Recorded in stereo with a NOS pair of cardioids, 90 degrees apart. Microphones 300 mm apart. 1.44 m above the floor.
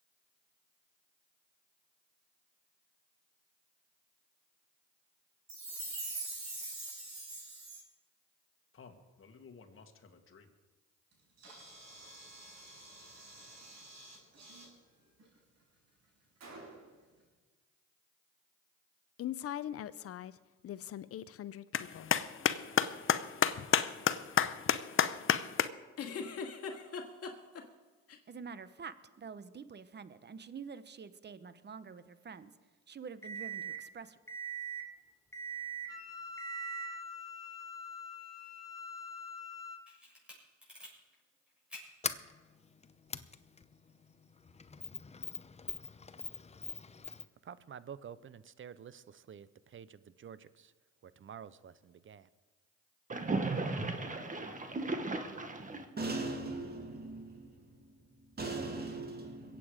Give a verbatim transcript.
Come, the little one must have a drink. Inside and outside live some eight hundred people. As a matter of fact, Belle was deeply offended, and she knew that if she had stayed much longer with her friends, she would have been driven to express her. I propped my book open and stared listlessly at the page of the Georgics, where tomorrow's lesson began.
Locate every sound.
5.5 s a chime: 40° right, 6 m
8.7 s a man speaking: 45° left, 2 m
11.1 s a camera shutter: 60° right, 6 m
16.4 s a gunshot: 60° right, 4.5 m
19.2 s a woman speaking: 55° left, 0.5 m
21.7 s a clap: 45° left, 0.7 m
26.0 s a giggle: 55° left, 2.0 m
28.3 s a woman speaking: 35° right, 0.9 m
33.2 s an alarm clock: 10° left, 2.5 m
35.9 s a flute: 10° left, 5 m
39.9 s a camera shutter: 5° right, 7 m
42.0 s a sliding door: 20° left, 0.8 m
47.4 s a man speaking: 45° right, 0.7 m
53.1 s a splash: 25° right, 1.6 m
56.0 s a rattle: 30° right, 2.5 m